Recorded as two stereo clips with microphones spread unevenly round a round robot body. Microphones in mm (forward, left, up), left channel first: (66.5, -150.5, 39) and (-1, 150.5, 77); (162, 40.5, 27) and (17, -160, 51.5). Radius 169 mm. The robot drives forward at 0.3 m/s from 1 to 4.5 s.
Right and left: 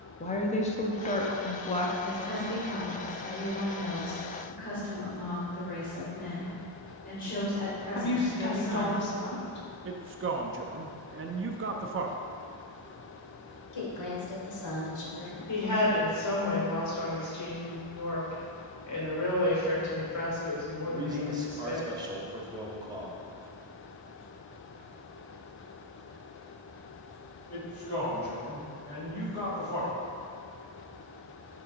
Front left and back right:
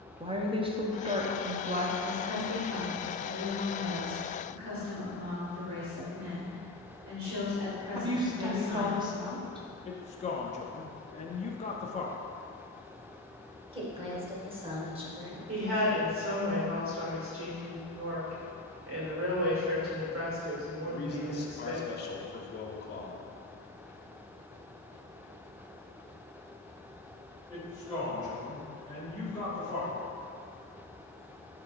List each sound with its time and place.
0.2 s a woman speaking: 70° right, 1.0 m; by 1.9 s 105° right, 0.9 m
2.0 s a woman speaking: 125° right, 2.5 m; by 8.9 s 140° right, 3 m
8.0 s a woman speaking: 55° right, 1.4 m
9.8 s a man speaking: 75° left, 0.6 m
13.7 s a woman speaking: 55° right, 2 m
15.5 s a woman speaking: 95° right, 2.5 m
20.9 s a man speaking: 20° left, 1.3 m
27.5 s a man speaking: 20° right, 2.5 m